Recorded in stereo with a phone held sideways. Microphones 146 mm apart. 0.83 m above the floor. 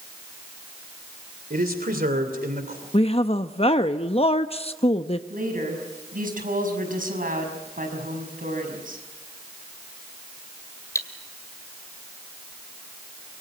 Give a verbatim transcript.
It is preserved in the... We have a very large school that... Later, these tolls were disallowed by the home authorities.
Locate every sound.
1.5 s a man speaking: 75° right (ahead or behind), 3 m
2.9 s a woman speaking: 40° left (ahead or behind), 0.7 m
5.3 s a woman speaking: 65° right (ahead or behind), 6 m
10.9 s cutlery clinking: 20° left (ahead or behind), 1.8 m